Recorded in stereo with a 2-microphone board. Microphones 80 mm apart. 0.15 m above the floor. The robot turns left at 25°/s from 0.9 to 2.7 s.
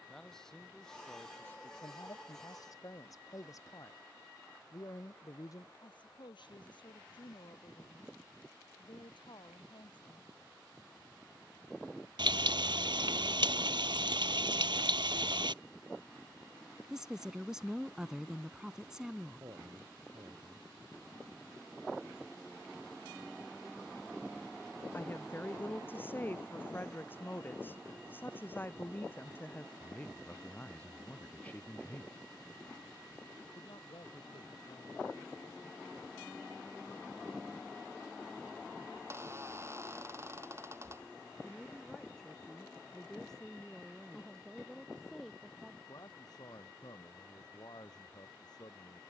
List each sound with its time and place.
0.1 s a man speaking: 5° left (ahead or behind); by 1.7 s 25° left (ahead or behind)
1.8 s a man speaking: 65° left (ahead or behind); by 5.7 s 45° left (ahead or behind)
5.8 s a woman speaking: 70° left (ahead or behind)
12.2 s frying: 75° right (ahead or behind)
16.9 s a woman speaking: 5° right (ahead or behind)
19.4 s a man speaking: 55° right (ahead or behind)
24.9 s a woman speaking: 25° left (ahead or behind)
29.8 s a man speaking: 20° left (ahead or behind)
33.5 s a man speaking: 70° left (ahead or behind)
39.0 s a squeak: 35° right (ahead or behind)
41.4 s a woman speaking: 5° left (ahead or behind)
44.1 s a woman speaking: centre (ahead or behind)
45.9 s a man speaking: 55° left (ahead or behind)